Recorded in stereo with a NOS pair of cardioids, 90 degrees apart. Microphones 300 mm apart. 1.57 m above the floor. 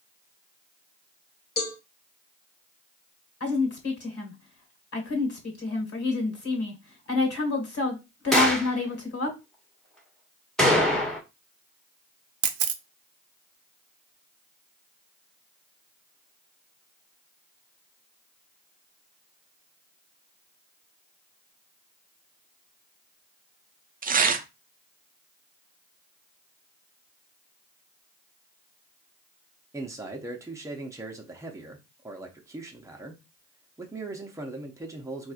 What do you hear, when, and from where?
1.6 s a cowbell: 30° left, 1.0 m
3.4 s a woman speaking: 50° left, 1.8 m
8.3 s a gunshot: straight ahead, 1.3 m
12.4 s a camera shutter: 50° right, 0.5 m
24.0 s tearing paper: 30° right, 0.5 m
29.7 s a man speaking: 10° right, 0.7 m